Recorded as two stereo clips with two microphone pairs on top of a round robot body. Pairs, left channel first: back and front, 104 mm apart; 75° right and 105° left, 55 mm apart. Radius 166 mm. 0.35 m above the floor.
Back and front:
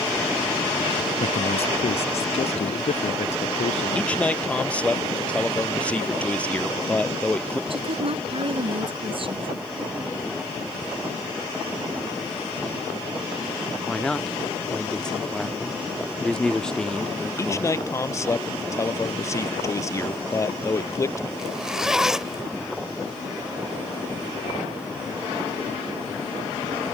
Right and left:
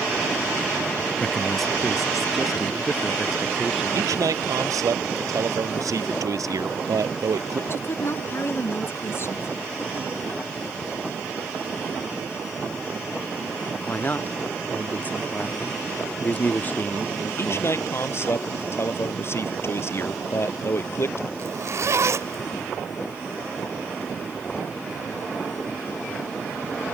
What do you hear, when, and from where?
1.2 s a man speaking: 160° right; by 4.0 s 170° right
4.0 s a man speaking: 100° left
7.7 s a woman speaking: 35° right
13.9 s a man speaking: 100° right
17.4 s a man speaking: 120° right
21.4 s a zipper: 80° left